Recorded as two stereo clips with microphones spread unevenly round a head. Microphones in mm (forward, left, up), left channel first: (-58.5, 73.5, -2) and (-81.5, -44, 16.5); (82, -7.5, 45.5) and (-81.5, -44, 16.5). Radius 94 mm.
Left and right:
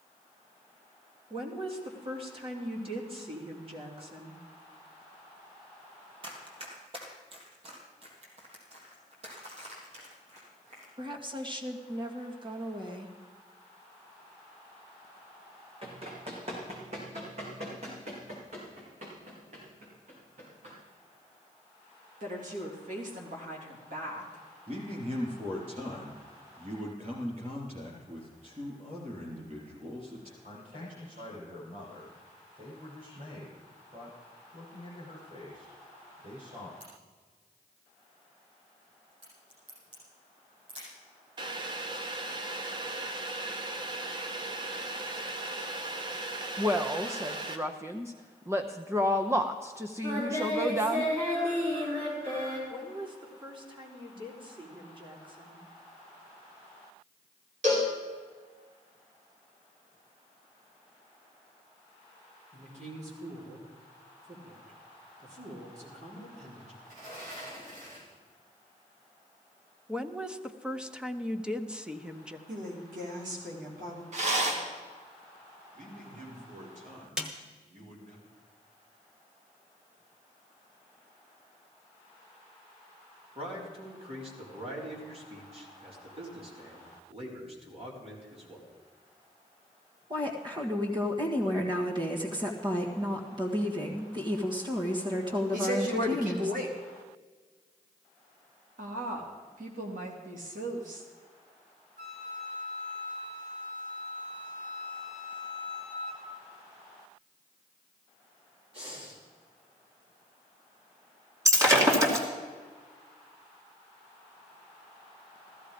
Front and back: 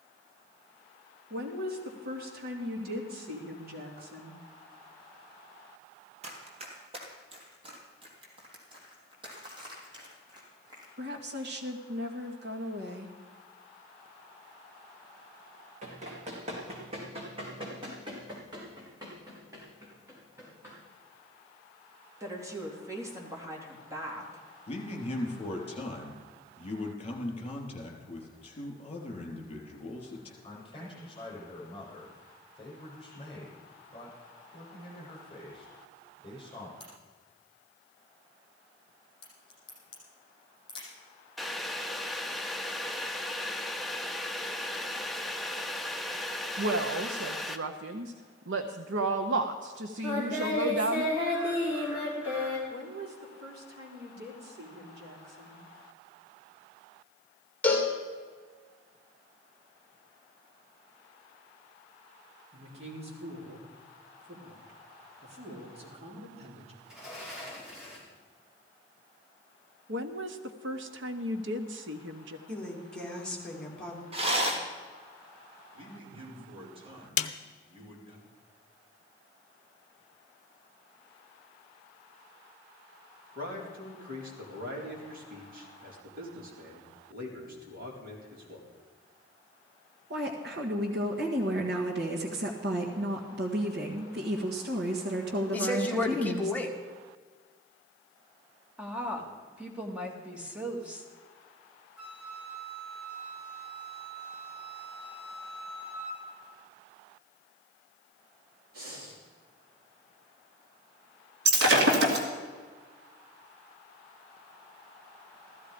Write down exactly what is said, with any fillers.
When was the first time you did see him, Jackson? Perhaps I should never have gone away. Better to her face than behind her back. Leaving him for a time, you would come in contact with two other individuals that... On casting sight of their mother, they were dismayed, but looking into her face, they saw it. Well, said the ruffians, let's draw lots to see who shall go down. When was the first time you did see him, Jackson? The king's fool. Footnote. A fool is a common appendage. When was the first time you did see him, Jackson? He lay gasping upon... Leaving him for a time, you would not. Strive to increase the variety of your speech as the businessman labors to augment his wealth. Why, how do we go anywhere nowadays except by not believing the evil stories that are told of he our entertainers? He says you are to keep away. Ah, people might be sylphs.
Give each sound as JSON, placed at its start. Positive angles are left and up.
{"t": 1.3, "sound": "a woman speaking", "azimuth_deg": -140, "distance_m": 3.5}
{"t": 6.2, "sound": "running footsteps", "azimuth_deg": -115, "distance_m": 2.5}
{"t": 11.0, "sound": "a woman speaking", "azimuth_deg": -145, "distance_m": 2.0}
{"t": 15.8, "sound": "running footsteps", "azimuth_deg": -120, "distance_m": 4.0}
{"t": 22.2, "sound": "a woman speaking", "azimuth_deg": -95, "distance_m": 3.5}
{"t": 24.7, "sound": "a man speaking", "azimuth_deg": -45, "distance_m": 3.5}
{"t": 30.4, "sound": "a man speaking", "azimuth_deg": -50, "distance_m": 8.5}
{"t": 36.8, "sound": "a crack", "azimuth_deg": -50, "distance_m": 7.0}
{"t": 41.4, "sound": "boiling", "azimuth_deg": -70, "distance_m": 0.8}
{"t": 46.6, "sound": "a woman speaking", "azimuth_deg": -170, "distance_m": 0.9}
{"t": 50.0, "sound": "singing", "azimuth_deg": -85, "distance_m": 5.5}
{"t": 52.7, "sound": "a woman speaking", "azimuth_deg": -145, "distance_m": 4.0}
{"t": 57.6, "sound": "a cowbell", "azimuth_deg": -65, "distance_m": 3.0}
{"t": 62.5, "sound": "a man speaking", "azimuth_deg": -115, "distance_m": 4.5}
{"t": 66.8, "sound": "a sliding door", "azimuth_deg": -80, "distance_m": 4.5}
{"t": 69.9, "sound": "a woman speaking", "azimuth_deg": 175, "distance_m": 1.1}
{"t": 72.5, "sound": "a woman speaking", "azimuth_deg": -70, "distance_m": 3.0}
{"t": 74.1, "sound": "a rattle", "azimuth_deg": -110, "distance_m": 2.0}
{"t": 75.7, "sound": "a man speaking", "azimuth_deg": -110, "distance_m": 5.5}
{"t": 77.2, "sound": "a snare drum", "azimuth_deg": -20, "distance_m": 0.7}
{"t": 83.3, "sound": "a man speaking", "azimuth_deg": -135, "distance_m": 4.0}
{"t": 90.1, "sound": "a woman speaking", "azimuth_deg": -145, "distance_m": 1.7}
{"t": 95.5, "sound": "a man speaking", "azimuth_deg": -70, "distance_m": 2.0}
{"t": 98.8, "sound": "a woman speaking", "azimuth_deg": -85, "distance_m": 2.5}
{"t": 102.0, "sound": "a flute", "azimuth_deg": -80, "distance_m": 3.5}
{"t": 108.7, "sound": "breathing", "azimuth_deg": -140, "distance_m": 4.0}
{"t": 111.5, "sound": "breaking glass", "azimuth_deg": -150, "distance_m": 2.5}